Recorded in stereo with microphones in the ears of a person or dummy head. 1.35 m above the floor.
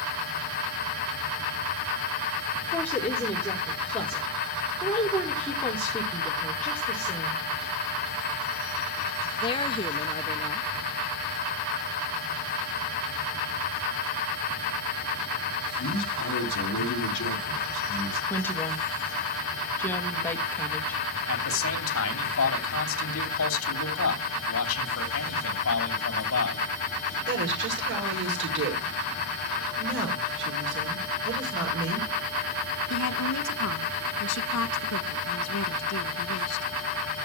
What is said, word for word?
Of course it isn't exactly pleasant, but I'm going to keep on speaking to her just the same. They are human, are they not? These pirates are raiding the jackals, and it's twenty-one. German baked cabbage. At the same time, he fought a constant impulse to look up, watching for anything falling from above. That is just how I used to do. No, she resumed, it is not me. He had only to call, and she caught the booklet and was ready to do what he wished.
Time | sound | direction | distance
2.7 | a woman speaking | 5° left (ahead or behind) | 4.5 m
9.4 | a woman speaking | 20° left (ahead or behind) | 0.9 m
15.8 | a man speaking | 65° left (ahead or behind) | 4.5 m
18.3 | a woman speaking | 5° left (ahead or behind) | 2.5 m
21.3 | a man speaking | 65° left (ahead or behind) | 3 m
27.3 | a woman speaking | 65° right (ahead or behind) | 6 m
32.9 | a woman speaking | 85° left | 1.6 m